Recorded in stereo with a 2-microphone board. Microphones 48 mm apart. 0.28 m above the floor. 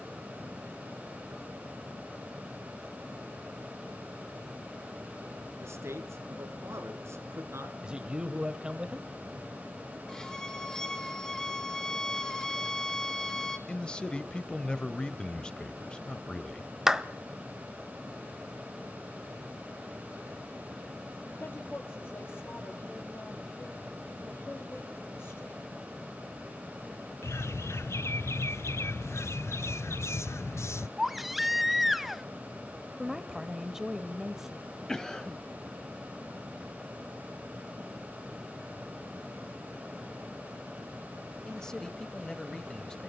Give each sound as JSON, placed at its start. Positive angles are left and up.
{"t": 5.6, "sound": "a man speaking", "side_deg": -65, "distance_m": 4.0}
{"t": 7.8, "sound": "a man speaking", "side_deg": -20, "distance_m": 1.0}
{"t": 10.1, "sound": "a violin", "side_deg": 15, "distance_m": 1.3}
{"t": 13.7, "sound": "a man speaking", "side_deg": 15, "distance_m": 1.0}
{"t": 16.9, "sound": "a clap", "side_deg": -15, "distance_m": 0.8}
{"t": 21.4, "sound": "a woman speaking", "side_deg": 45, "distance_m": 6.5}
{"t": 27.2, "sound": "a bird", "side_deg": 65, "distance_m": 0.6}
{"t": 31.0, "sound": "a baby crying", "side_deg": 0, "distance_m": 0.7}
{"t": 33.0, "sound": "a woman speaking", "side_deg": -10, "distance_m": 1.1}
{"t": 34.9, "sound": "a cough", "side_deg": 10, "distance_m": 1.6}
{"t": 41.5, "sound": "a man speaking", "side_deg": 10, "distance_m": 1.2}